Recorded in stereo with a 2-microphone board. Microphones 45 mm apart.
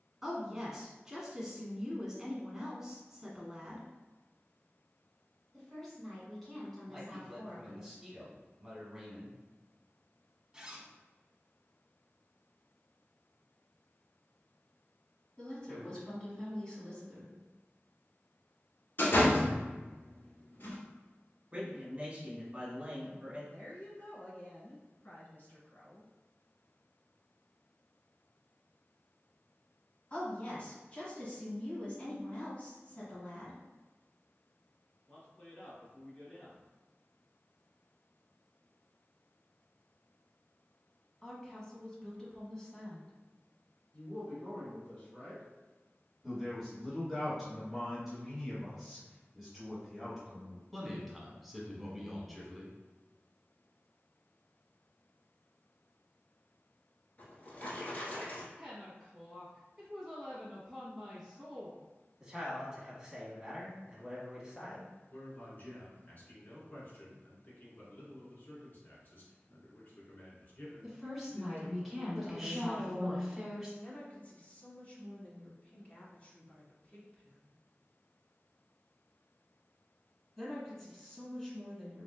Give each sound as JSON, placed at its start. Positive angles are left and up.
{"t": 0.2, "sound": "a woman speaking", "side_deg": -10, "distance_m": 1.3}
{"t": 5.5, "sound": "a woman speaking", "side_deg": 5, "distance_m": 1.8}
{"t": 6.9, "sound": "a man speaking", "side_deg": -5, "distance_m": 1.5}
{"t": 10.5, "sound": "a zipper", "side_deg": -20, "distance_m": 0.6}
{"t": 15.4, "sound": "a woman speaking", "side_deg": 15, "distance_m": 1.7}
{"t": 19.0, "sound": "a door slam", "side_deg": 55, "distance_m": 2.0}
{"t": 21.5, "sound": "a man speaking", "side_deg": -35, "distance_m": 1.3}
{"t": 23.5, "sound": "a woman speaking", "side_deg": 45, "distance_m": 1.8}
{"t": 30.1, "sound": "a woman speaking", "side_deg": 30, "distance_m": 1.6}
{"t": 35.1, "sound": "a man speaking", "side_deg": 20, "distance_m": 1.9}
{"t": 41.2, "sound": "a woman speaking", "side_deg": 15, "distance_m": 1.2}
{"t": 43.9, "sound": "a man speaking", "side_deg": 25, "distance_m": 1.8}
{"t": 46.2, "sound": "a man speaking", "side_deg": -5, "distance_m": 1.7}
{"t": 50.7, "sound": "a man speaking", "side_deg": 0, "distance_m": 1.1}
{"t": 57.2, "sound": "a drawer", "side_deg": 40, "distance_m": 1.4}
{"t": 58.6, "sound": "a woman speaking", "side_deg": -5, "distance_m": 1.1}
{"t": 62.2, "sound": "a man speaking", "side_deg": -20, "distance_m": 1.2}
{"t": 65.1, "sound": "a man speaking", "side_deg": 45, "distance_m": 1.6}
{"t": 70.8, "sound": "a woman speaking", "side_deg": -5, "distance_m": 1.6}
{"t": 72.1, "sound": "a woman speaking", "side_deg": -15, "distance_m": 1.2}
{"t": 73.8, "sound": "a woman speaking", "side_deg": 35, "distance_m": 1.2}
{"t": 80.4, "sound": "a woman speaking", "side_deg": 5, "distance_m": 1.2}